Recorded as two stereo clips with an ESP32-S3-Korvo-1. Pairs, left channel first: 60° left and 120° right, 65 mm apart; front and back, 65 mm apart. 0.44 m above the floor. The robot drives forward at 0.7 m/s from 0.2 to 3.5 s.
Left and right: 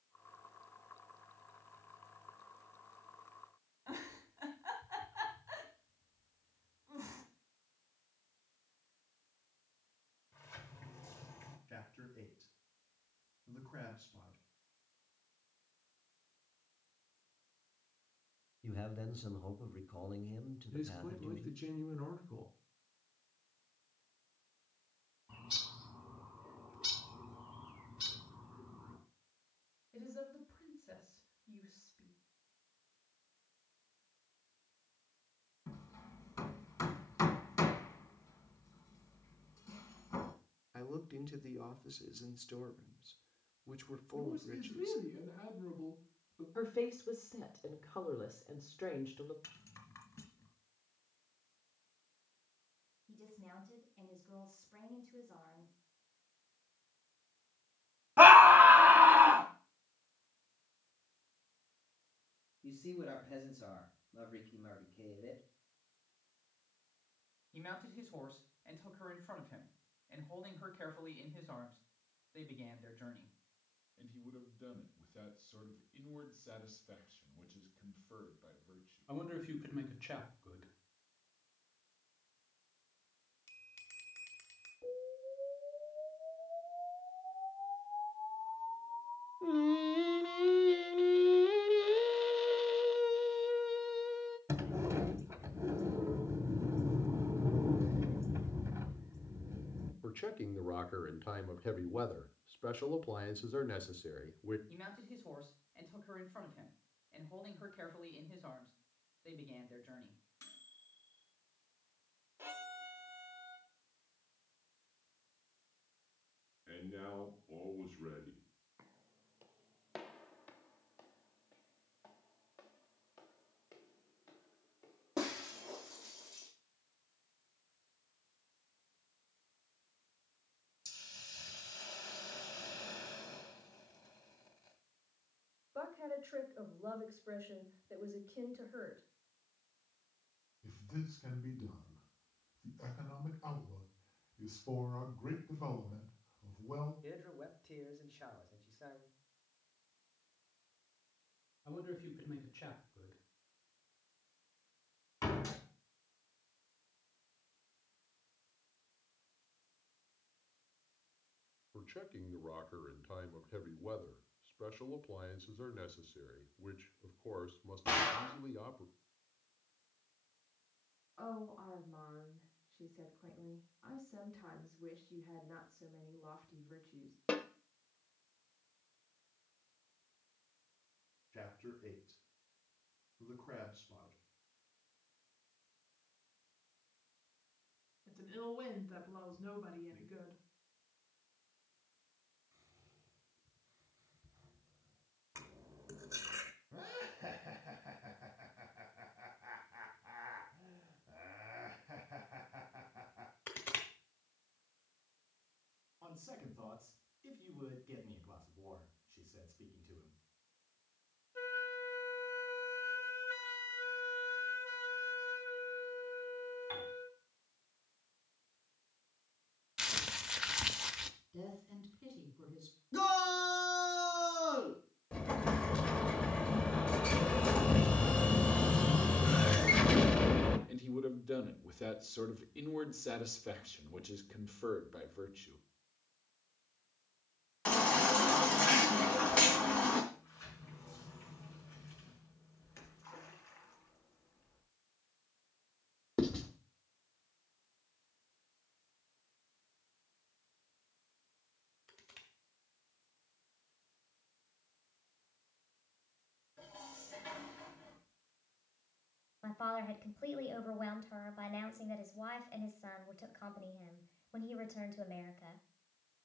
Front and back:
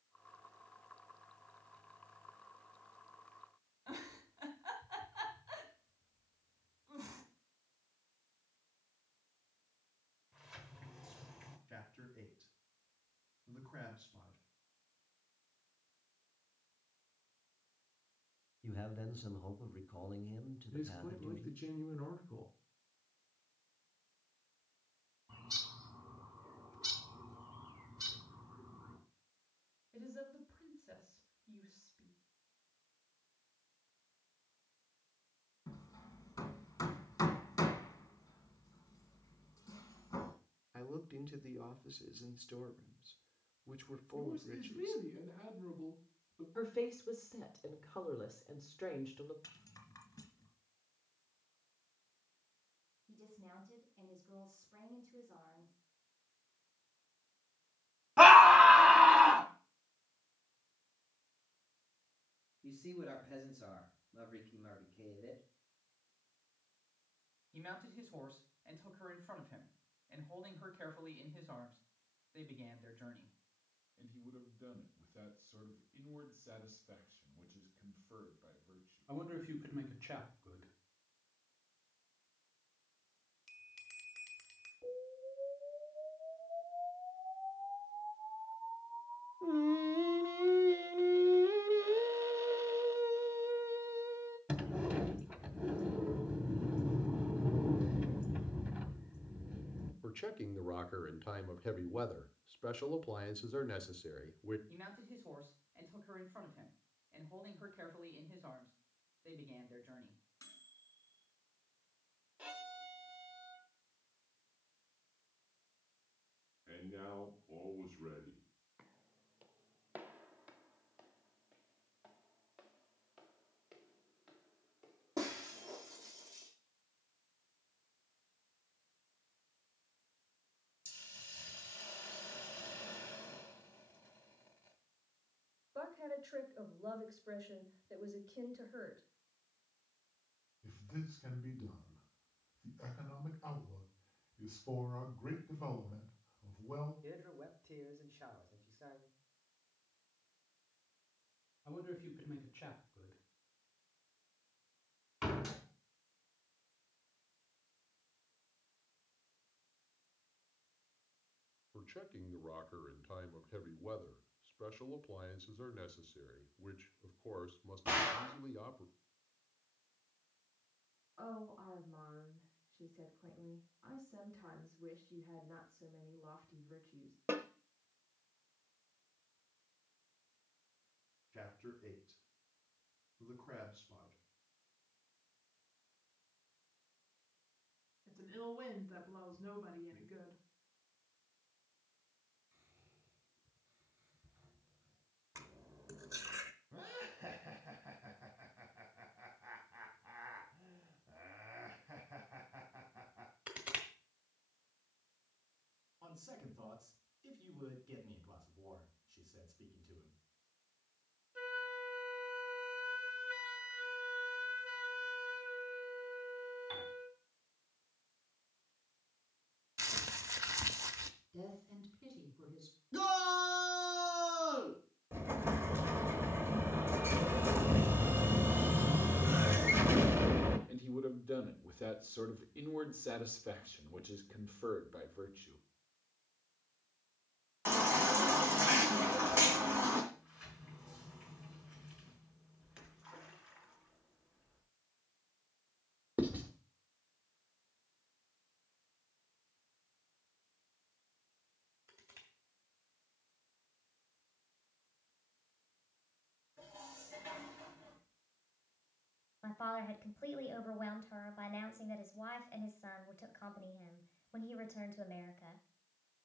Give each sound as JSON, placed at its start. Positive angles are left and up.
{"t": 3.9, "sound": "a giggle", "azimuth_deg": -165, "distance_m": 1.8}
{"t": 10.3, "sound": "a sliding door", "azimuth_deg": 100, "distance_m": 1.1}
{"t": 11.7, "sound": "a man speaking", "azimuth_deg": 115, "distance_m": 5.0}
{"t": 18.6, "sound": "a man speaking", "azimuth_deg": 30, "distance_m": 1.1}
{"t": 20.7, "sound": "a man speaking", "azimuth_deg": 5, "distance_m": 1.5}
{"t": 25.3, "sound": "a bird", "azimuth_deg": 160, "distance_m": 5.5}
{"t": 29.9, "sound": "a woman speaking", "azimuth_deg": 105, "distance_m": 5.0}
{"t": 35.7, "sound": "hammering", "azimuth_deg": 30, "distance_m": 1.5}
{"t": 40.7, "sound": "a man speaking", "azimuth_deg": 140, "distance_m": 1.1}
{"t": 44.1, "sound": "a man speaking", "azimuth_deg": 105, "distance_m": 3.5}
{"t": 46.5, "sound": "a woman speaking", "azimuth_deg": 75, "distance_m": 1.2}
{"t": 49.4, "sound": "a rattle", "azimuth_deg": 25, "distance_m": 1.5}
{"t": 53.1, "sound": "a woman speaking", "azimuth_deg": 145, "distance_m": 4.5}
{"t": 58.2, "sound": "a scream", "azimuth_deg": -120, "distance_m": 1.0}
{"t": 62.6, "sound": "a man speaking", "azimuth_deg": 105, "distance_m": 3.5}
{"t": 67.5, "sound": "a man speaking", "azimuth_deg": 115, "distance_m": 2.5}
{"t": 74.0, "sound": "a man speaking", "azimuth_deg": 130, "distance_m": 1.8}
{"t": 79.1, "sound": "a man speaking", "azimuth_deg": 145, "distance_m": 1.6}
{"t": 83.5, "sound": "a bell", "azimuth_deg": 85, "distance_m": 1.3}
{"t": 84.8, "sound": "an explosion", "azimuth_deg": 105, "distance_m": 5.0}
{"t": 89.4, "sound": "singing", "azimuth_deg": 145, "distance_m": 0.6}
{"t": 94.5, "sound": "a sliding door", "azimuth_deg": -125, "distance_m": 0.9}
{"t": 100.0, "sound": "a man speaking", "azimuth_deg": 60, "distance_m": 0.8}
{"t": 104.7, "sound": "a man speaking", "azimuth_deg": 130, "distance_m": 1.9}
{"t": 110.4, "sound": "a microwave", "azimuth_deg": 30, "distance_m": 1.8}
{"t": 112.4, "sound": "a violin", "azimuth_deg": -130, "distance_m": 1.1}
{"t": 116.7, "sound": "a man speaking", "azimuth_deg": 155, "distance_m": 5.0}
{"t": 118.8, "sound": "footsteps", "azimuth_deg": -110, "distance_m": 0.8}
{"t": 125.2, "sound": "breaking glass", "azimuth_deg": 160, "distance_m": 3.0}
{"t": 130.8, "sound": "a hiss", "azimuth_deg": 60, "distance_m": 1.7}
{"t": 135.8, "sound": "a woman speaking", "azimuth_deg": -170, "distance_m": 2.0}
{"t": 140.6, "sound": "a man speaking", "azimuth_deg": 80, "distance_m": 2.5}
{"t": 147.0, "sound": "a man speaking", "azimuth_deg": 150, "distance_m": 1.7}
{"t": 151.7, "sound": "a man speaking", "azimuth_deg": 60, "distance_m": 2.0}
{"t": 155.2, "sound": "a door slam", "azimuth_deg": 95, "distance_m": 3.5}
{"t": 161.7, "sound": "a man speaking", "azimuth_deg": 50, "distance_m": 0.9}
{"t": 167.8, "sound": "a gunshot", "azimuth_deg": 115, "distance_m": 3.0}
{"t": 171.2, "sound": "a woman speaking", "azimuth_deg": 145, "distance_m": 4.0}
{"t": 177.3, "sound": "a snare drum", "azimuth_deg": 135, "distance_m": 0.6}
{"t": 181.3, "sound": "a man speaking", "azimuth_deg": 105, "distance_m": 4.0}
{"t": 188.1, "sound": "a woman speaking", "azimuth_deg": 135, "distance_m": 4.0}
{"t": 192.5, "sound": "whispering", "azimuth_deg": -145, "distance_m": 2.5}
{"t": 195.3, "sound": "cutlery clinking", "azimuth_deg": -150, "distance_m": 0.9}
{"t": 196.7, "sound": "laughter", "azimuth_deg": -145, "distance_m": 1.9}
{"t": 203.5, "sound": "crushing", "azimuth_deg": 110, "distance_m": 1.3}
{"t": 206.0, "sound": "a man speaking", "azimuth_deg": 180, "distance_m": 3.5}
{"t": 211.3, "sound": "a flute", "azimuth_deg": 110, "distance_m": 0.8}
{"t": 216.7, "sound": "a piano", "azimuth_deg": 180, "distance_m": 4.0}
{"t": 219.8, "sound": "crumpling", "azimuth_deg": 160, "distance_m": 0.6}
{"t": 221.3, "sound": "a woman speaking", "azimuth_deg": 160, "distance_m": 5.5}
{"t": 222.9, "sound": "a shout", "azimuth_deg": 100, "distance_m": 5.0}
{"t": 225.1, "sound": "an explosion", "azimuth_deg": 135, "distance_m": 0.9}
{"t": 230.7, "sound": "a man speaking", "azimuth_deg": 155, "distance_m": 1.5}
{"t": 237.7, "sound": "a baby crying", "azimuth_deg": 130, "distance_m": 2.5}
{"t": 240.1, "sound": "a sliding door", "azimuth_deg": 105, "distance_m": 4.5}
{"t": 242.6, "sound": "a splash", "azimuth_deg": 100, "distance_m": 2.5}
{"t": 246.2, "sound": "writing", "azimuth_deg": 135, "distance_m": 1.3}
{"t": 251.9, "sound": "crushing", "azimuth_deg": 145, "distance_m": 2.0}
{"t": 256.6, "sound": "dishes clattering", "azimuth_deg": 125, "distance_m": 4.0}
{"t": 259.4, "sound": "a woman speaking", "azimuth_deg": 45, "distance_m": 1.8}